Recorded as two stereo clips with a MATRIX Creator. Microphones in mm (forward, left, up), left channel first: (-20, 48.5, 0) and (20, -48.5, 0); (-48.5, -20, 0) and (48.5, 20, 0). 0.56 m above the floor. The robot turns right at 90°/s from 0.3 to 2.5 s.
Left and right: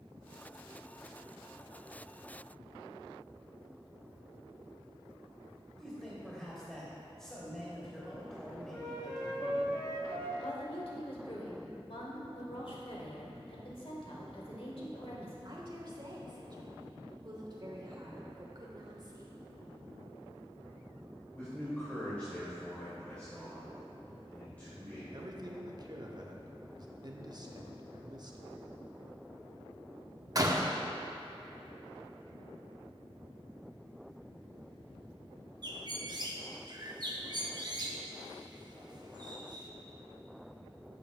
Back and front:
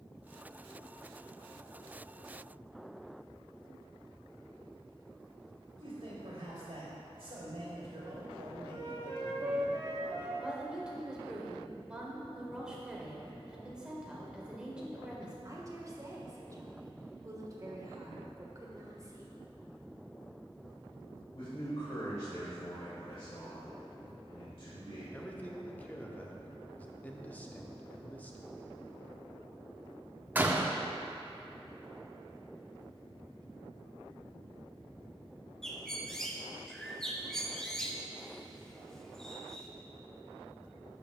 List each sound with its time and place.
5.8 s a man speaking: 30° left, 3 m
8.7 s a flute: 70° left, 2.5 m
10.4 s a woman speaking: 105° left, 1.7 m
15.4 s a woman speaking: 30° right, 1.5 m
21.3 s a man speaking: 175° right, 2.0 m
25.1 s a man speaking: 90° right, 0.8 m
30.4 s a door slam: 40° right, 0.7 m
35.6 s a bird: 75° right, 0.8 m